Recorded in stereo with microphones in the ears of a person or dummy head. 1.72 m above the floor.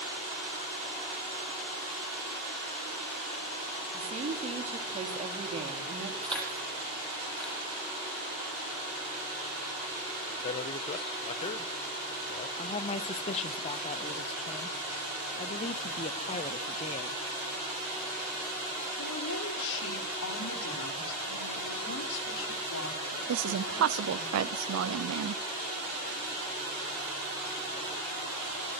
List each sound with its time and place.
3.9 s a woman speaking: 35° right (ahead or behind), 4 m
6.2 s crushing: 10° left (ahead or behind), 10 m
10.3 s a man speaking: 30° left (ahead or behind), 0.9 m
12.6 s a woman speaking: 35° left (ahead or behind), 1.1 m
19.0 s a woman speaking: 75° left (ahead or behind), 4 m
23.3 s a woman speaking: 75° right (ahead or behind), 0.6 m